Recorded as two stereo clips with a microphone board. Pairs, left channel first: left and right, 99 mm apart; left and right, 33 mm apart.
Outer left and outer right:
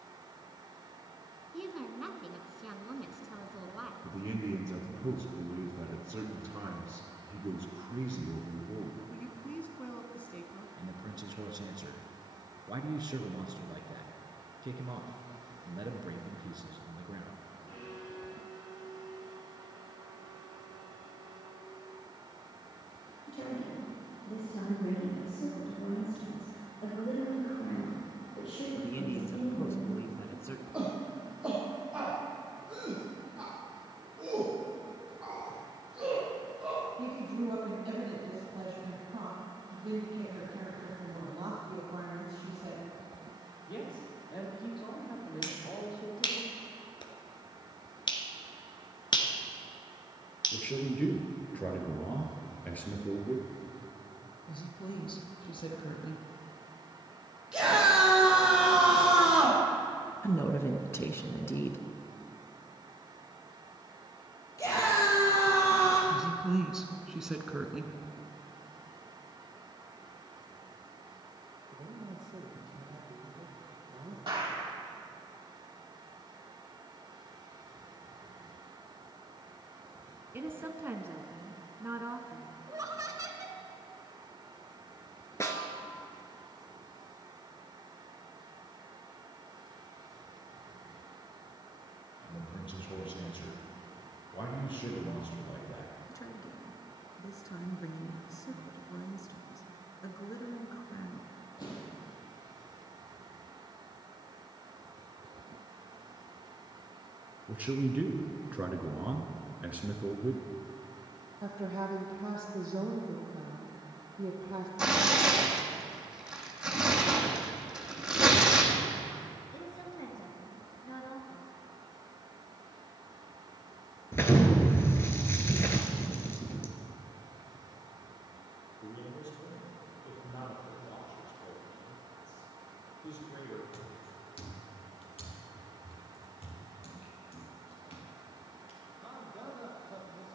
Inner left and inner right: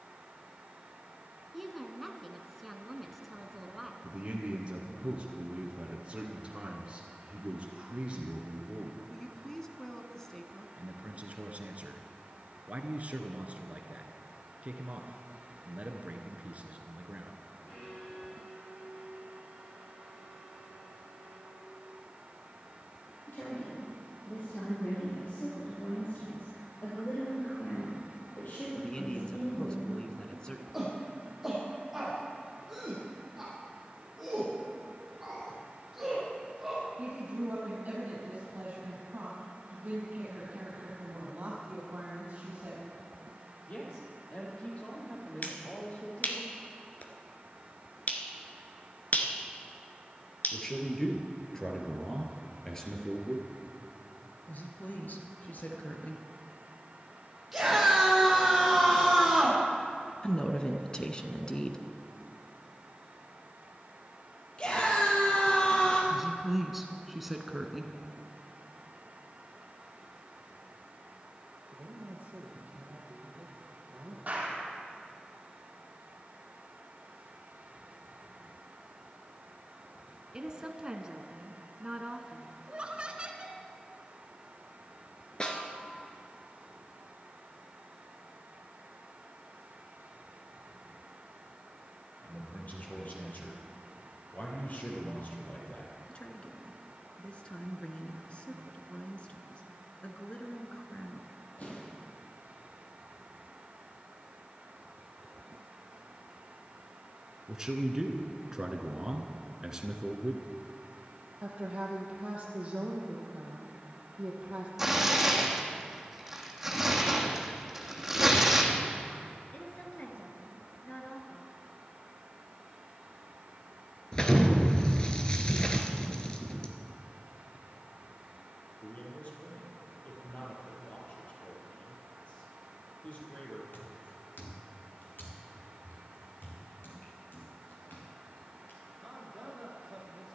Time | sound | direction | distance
1.5 | a woman speaking | centre (ahead or behind) | 1.5 m
4.0 | a man speaking | 30° right (ahead or behind) | 1.9 m
9.1 | a woman speaking | 15° left (ahead or behind) | 1.3 m
10.8 | a man speaking | 45° right (ahead or behind) | 1.6 m
17.6 | a violin | 35° left (ahead or behind) | 6 m
23.3 | a woman speaking | 70° left (ahead or behind) | 4.5 m
28.8 | a man speaking | 25° left (ahead or behind) | 1.6 m
30.7 | a shout | 10° right (ahead or behind) | 5 m
37.0 | a woman speaking | 55° right (ahead or behind) | 5 m
43.7 | a woman speaking | 45° left (ahead or behind) | 5 m
45.4 | a finger snap | 50° left (ahead or behind) | 1.8 m
50.5 | a man speaking | 15° left (ahead or behind) | 2.5 m
54.5 | a woman speaking | 60° left (ahead or behind) | 2.5 m
57.5 | a scream | 10° right (ahead or behind) | 5.5 m
60.2 | a woman speaking | 25° left (ahead or behind) | 1.2 m
64.6 | a scream | 35° left (ahead or behind) | 3.5 m
66.1 | a woman speaking | 5° right (ahead or behind) | 1.3 m
71.7 | a man speaking | 45° right (ahead or behind) | 3.5 m
74.3 | a clap | 50° right (ahead or behind) | 5 m
80.3 | a woman speaking | 25° right (ahead or behind) | 1.3 m
82.7 | laughter | 35° right (ahead or behind) | 1.8 m
85.4 | a snare drum | 30° left (ahead or behind) | 2.0 m
92.2 | a man speaking | 55° left (ahead or behind) | 4.5 m
96.1 | a woman speaking | 35° left (ahead or behind) | 1.7 m
101.6 | an explosion | 45° left (ahead or behind) | 4.5 m
107.5 | a man speaking | 15° right (ahead or behind) | 1.5 m
111.4 | a woman speaking | 40° right (ahead or behind) | 4.5 m
114.8 | tearing paper | 10° right (ahead or behind) | 2.5 m
119.5 | a woman speaking | 45° left (ahead or behind) | 2.5 m
124.1 | an explosion | 25° left (ahead or behind) | 1.7 m
128.8 | a man speaking | 45° left (ahead or behind) | 4 m
133.7 | footsteps | 70° left (ahead or behind) | 3.5 m
139.0 | a man speaking | 5° right (ahead or behind) | 4.5 m